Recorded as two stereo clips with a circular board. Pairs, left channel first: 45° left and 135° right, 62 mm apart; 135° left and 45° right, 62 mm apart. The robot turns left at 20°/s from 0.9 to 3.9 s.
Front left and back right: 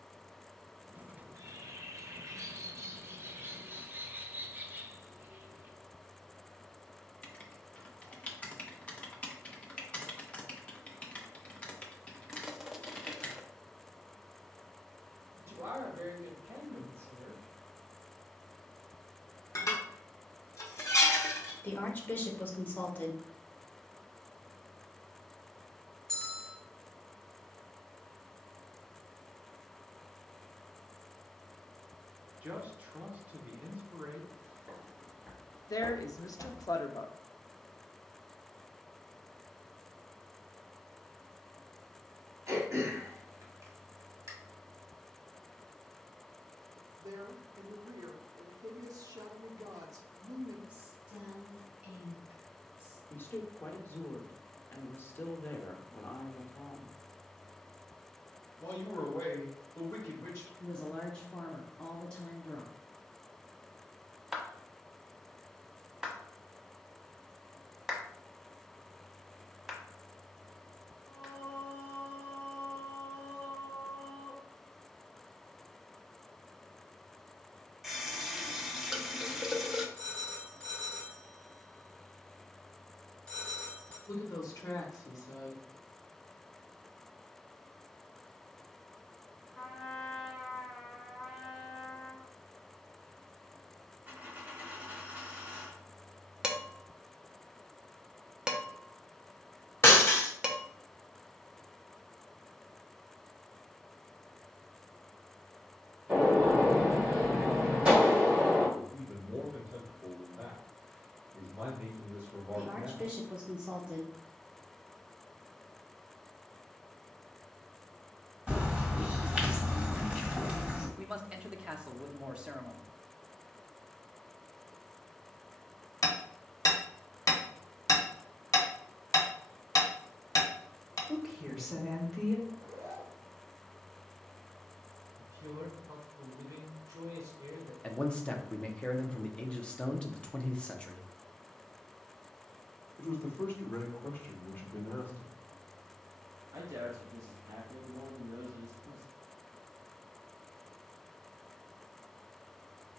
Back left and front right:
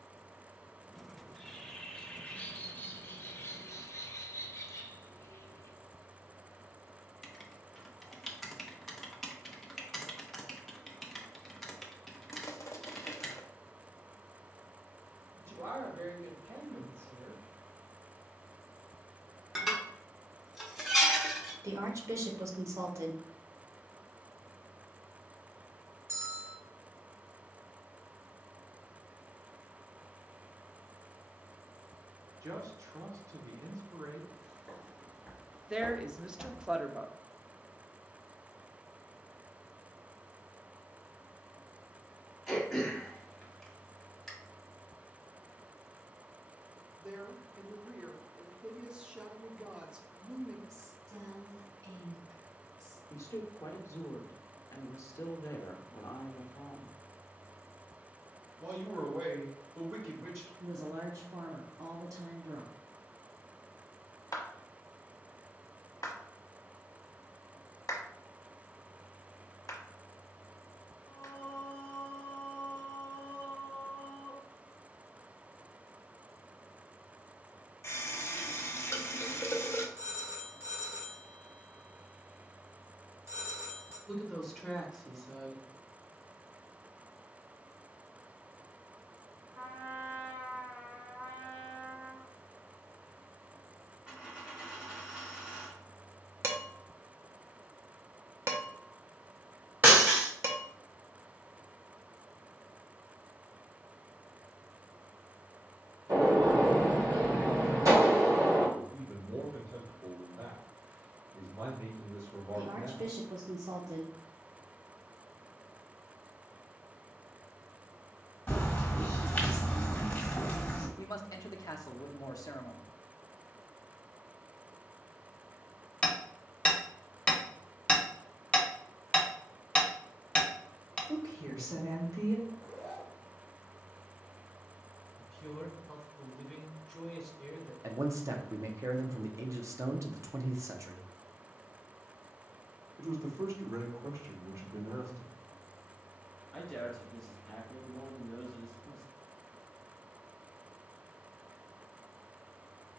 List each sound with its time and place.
1.2 s a bird: 135° right, 0.5 m; by 5.7 s 170° left, 0.5 m
7.2 s writing: 50° left, 0.7 m
12.3 s crushing: 140° left, 0.6 m
15.4 s a woman speaking: 90° right, 1.5 m
19.6 s dishes clattering: 35° left, 1.0 m
21.6 s a woman speaking: 10° right, 0.8 m
26.1 s a bell: 35° right, 1.1 m
32.4 s a man speaking: 75° right, 1.0 m
34.3 s footsteps: 125° right, 1.8 m; by 36.7 s 20° left, 2 m
35.7 s a woman speaking: 30° left, 0.5 m
42.5 s throat clearing: 135° right, 1.6 m
47.0 s a woman speaking: 120° right, 0.7 m
50.7 s a woman speaking: 65° right, 2.5 m
53.1 s a woman speaking: 100° left, 0.8 m
58.6 s a man speaking: 5° right, 1.3 m
60.6 s a woman speaking: 30° right, 0.7 m
64.3 s a clap: 145° left, 1.1 m
71.1 s singing: 75° left, 0.6 m
77.8 s a running tap: 145° left, 0.6 m
80.0 s a phone ringing: 20° right, 1.3 m
84.1 s a woman speaking: 35° left, 1.0 m
89.5 s a trumpet: 45° right, 1.6 m
94.1 s a dropped coin: 105° right, 1.5 m
96.4 s dishes clattering: 65° right, 0.7 m
99.8 s breaking glass: 5° left, 2 m
106.1 s a gunshot: 65° right, 2.5 m
108.8 s a man speaking: 80° right, 1.8 m
112.5 s a woman speaking: 60° right, 0.5 m
118.5 s a bird: 170° left, 1.5 m
121.0 s a man speaking: 150° left, 0.6 m
126.0 s hammering: 60° left, 0.9 m
131.1 s a woman speaking: 45° right, 1.6 m
132.5 s a zipper: 115° right, 1.7 m
135.2 s a man speaking: 135° right, 1.6 m
137.8 s a man speaking: 25° right, 0.7 m
143.0 s a man speaking: 10° right, 1.1 m
146.5 s a man speaking: 145° right, 1.1 m